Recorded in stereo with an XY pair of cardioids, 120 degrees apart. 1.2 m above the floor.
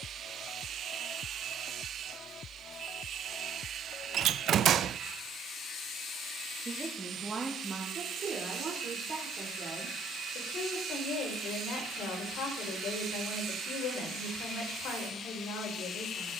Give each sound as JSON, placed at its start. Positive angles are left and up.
{"t": 4.1, "sound": "a door slam", "azimuth_deg": -55, "distance_m": 0.5}
{"t": 6.6, "sound": "a woman speaking", "azimuth_deg": -20, "distance_m": 2.5}
{"t": 8.0, "sound": "a woman speaking", "azimuth_deg": -40, "distance_m": 3.0}
{"t": 10.3, "sound": "a woman speaking", "azimuth_deg": 65, "distance_m": 4.0}